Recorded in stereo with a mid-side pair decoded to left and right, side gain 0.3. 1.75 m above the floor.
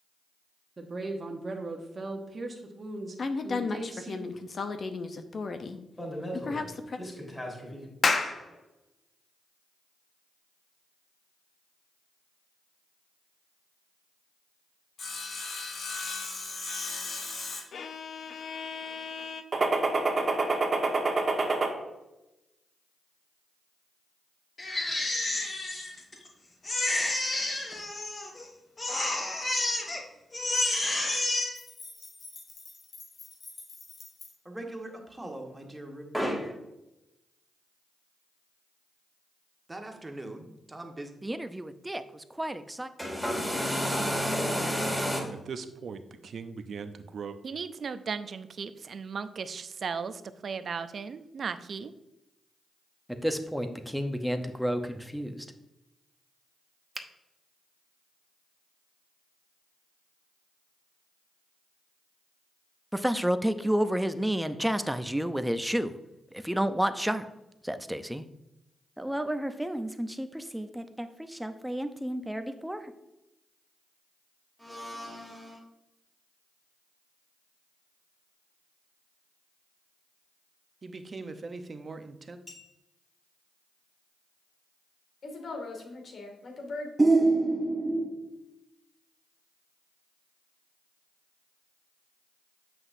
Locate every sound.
0.8 s a woman speaking: 45° right, 1.1 m
3.2 s a woman speaking: 55° left, 0.7 m
6.0 s a man speaking: 10° left, 4 m
8.0 s a clap: 50° left, 1.1 m
15.0 s sawing: 65° left, 1.7 m
17.7 s a violin: 65° left, 0.6 m
19.5 s a gunshot: 45° right, 1.2 m
24.6 s a baby crying: 45° left, 3.5 m
31.6 s keys jangling: 70° left, 2 m
34.5 s a man speaking: 15° right, 1.7 m
36.1 s hammering: 5° left, 2 m
39.7 s a man speaking: 25° right, 1.3 m
41.2 s a woman speaking: 20° right, 0.6 m
43.0 s a hair dryer: straight ahead, 2 m
45.3 s a man speaking: 70° right, 0.6 m
47.4 s a woman speaking: 60° right, 0.5 m
53.1 s a man speaking: straight ahead, 0.9 m
57.0 s a finger snap: 25° right, 0.9 m
62.9 s a man speaking: 5° right, 0.5 m
69.0 s a woman speaking: 10° right, 0.8 m
74.6 s a blender: 5° left, 2.5 m
80.8 s a man speaking: 45° right, 0.7 m
82.5 s a clink: 45° left, 3.5 m
85.2 s a woman speaking: 60° left, 2.5 m
87.0 s a shout: 25° right, 1.1 m